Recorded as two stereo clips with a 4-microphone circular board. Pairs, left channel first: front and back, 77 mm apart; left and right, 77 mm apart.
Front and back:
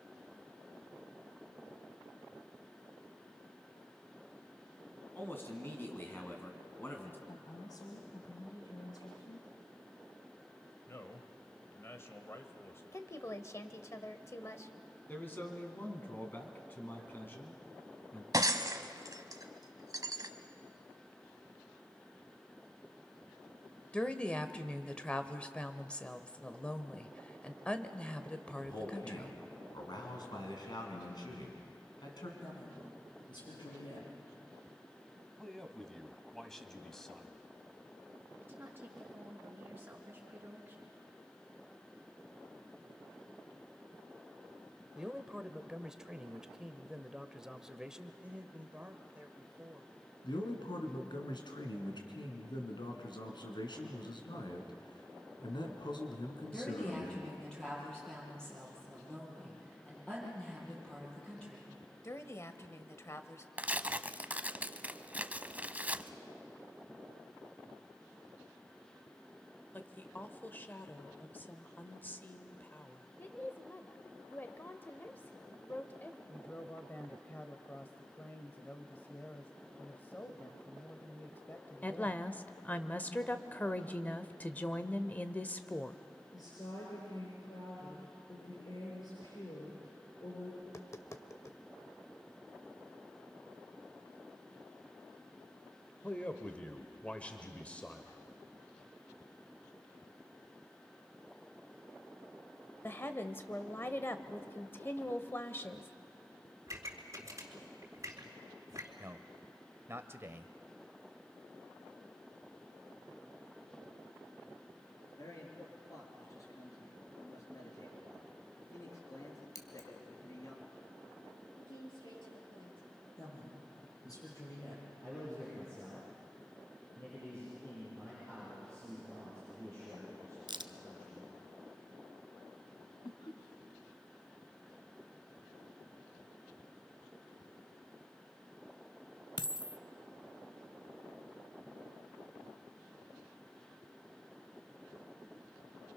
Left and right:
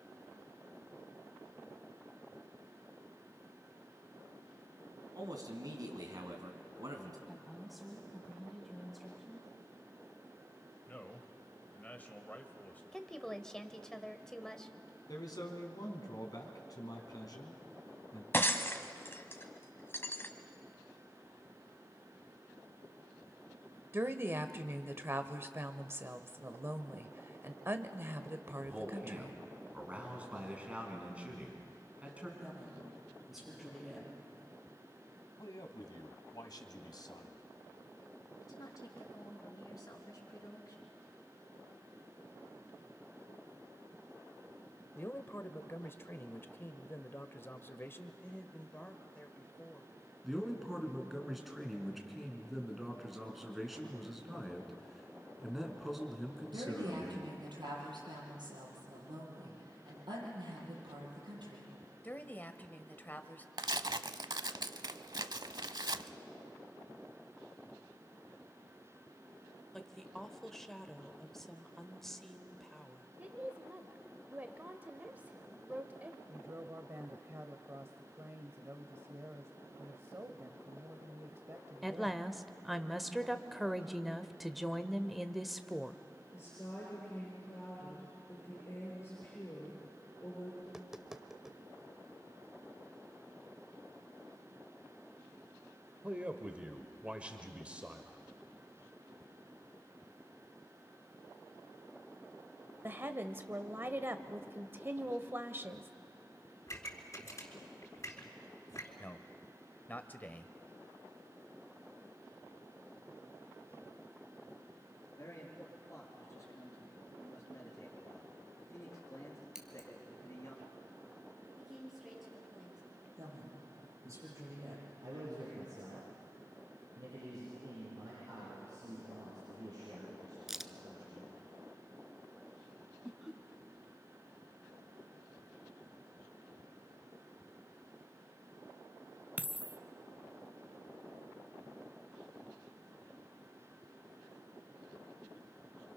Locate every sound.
5.2 s a man speaking: 60° right, 3.5 m
7.3 s a woman speaking: straight ahead, 1.9 m
10.9 s a man speaking: 35° left, 1.8 m
12.9 s a woman speaking: 15° left, 1.2 m
15.1 s a man speaking: 60° left, 3 m
18.3 s breaking glass: 145° left, 1.1 m
23.9 s a woman speaking: 65° right, 1.0 m
28.6 s a man speaking: 20° right, 4 m
32.4 s a woman speaking: straight ahead, 10 m
35.4 s a man speaking: 85° left, 1.7 m
38.4 s a woman speaking: 120° left, 3.5 m
45.0 s a man speaking: 105° left, 0.9 m
48.2 s a woman speaking: 140° left, 1.3 m
50.2 s a man speaking: straight ahead, 3 m
56.5 s a woman speaking: 80° right, 8 m
62.0 s a woman speaking: 35° left, 1.2 m
63.6 s tearing paper: 110° right, 0.6 m
69.7 s a woman speaking: 10° left, 0.9 m
73.2 s a woman speaking: 45° right, 1.0 m
76.3 s a woman speaking: 55° right, 1.1 m
81.8 s a woman speaking: straight ahead, 0.8 m
86.3 s a woman speaking: 30° left, 8 m
90.6 s tapping: 10° right, 0.9 m
96.0 s a man speaking: 45° right, 1.2 m
102.8 s a woman speaking: 45° right, 1.1 m
106.7 s a pop: 135° left, 4 m
109.0 s a man speaking: 145° left, 1.1 m
115.1 s a man speaking: 40° left, 5.5 m
119.5 s scissors: 10° right, 2 m
121.6 s a woman speaking: 5° right, 8.5 m
123.2 s a woman speaking: 40° right, 9 m
125.0 s a man speaking: 60° right, 8 m
130.5 s a crack: 175° right, 0.9 m
133.0 s laughter: straight ahead, 3 m
139.4 s a dropped coin: 20° right, 0.6 m